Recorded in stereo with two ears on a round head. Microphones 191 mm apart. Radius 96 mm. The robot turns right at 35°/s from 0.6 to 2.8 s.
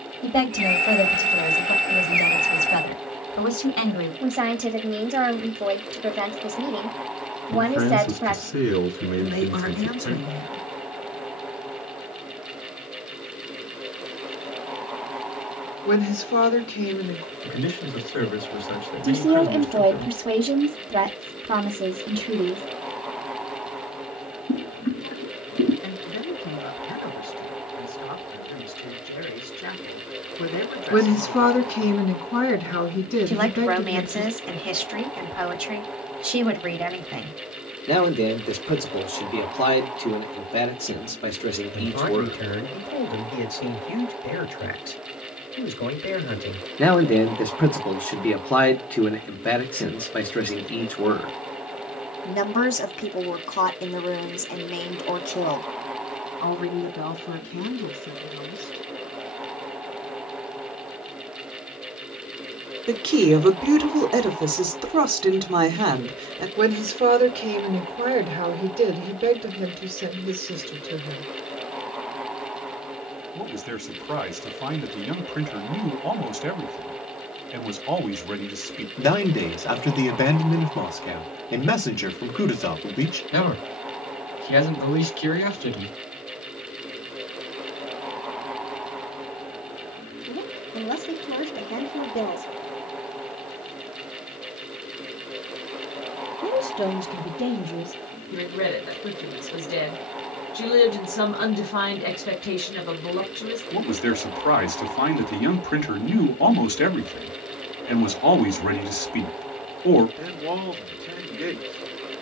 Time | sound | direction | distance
0.2 | a woman speaking | 20° left | 2.5 m
4.2 | a woman speaking | 5° right (ahead or behind) | 1.2 m
7.5 | a man speaking | 70° left (ahead or behind) | 4 m
9.2 | a woman speaking | 70° left (ahead or behind) | 4 m
15.8 | a woman speaking | 55° left (ahead or behind) | 1.2 m
17.4 | a man speaking | 60° left (ahead or behind) | 2 m
19.0 | a woman speaking | 25° right (ahead or behind) | 1.0 m
24.5 | boiling | 75° left (ahead or behind) | 3.5 m
25.8 | a man speaking | 60° left (ahead or behind) | 2.5 m
30.9 | a woman speaking | 75° left (ahead or behind) | 2.5 m
33.3 | a woman speaking | 5° right (ahead or behind) | 1.0 m
37.9 | a man speaking | 30° left (ahead or behind) | 1.3 m
41.7 | a man speaking | 60° left (ahead or behind) | 3 m
46.8 | a man speaking | 5° left (ahead or behind) | 0.8 m
52.2 | a woman speaking | 35° left (ahead or behind) | 0.7 m
56.4 | a woman speaking | 70° left (ahead or behind) | 4 m
62.9 | a woman speaking | 20° right (ahead or behind) | 1.2 m
66.6 | a woman speaking | 25° right (ahead or behind) | 1.3 m
73.3 | a man speaking | centre (ahead or behind) | 1.3 m
79.0 | a man speaking | 15° left (ahead or behind) | 0.9 m
83.3 | a man speaking | 65° left (ahead or behind) | 2.5 m
90.3 | a woman speaking | 30° left (ahead or behind) | 1.4 m
96.4 | a woman speaking | 25° left (ahead or behind) | 1.1 m
98.3 | a woman speaking | 65° left (ahead or behind) | 2.0 m
103.7 | a man speaking | 50° left (ahead or behind) | 1.8 m
110.2 | a man speaking | 5° right (ahead or behind) | 1.0 m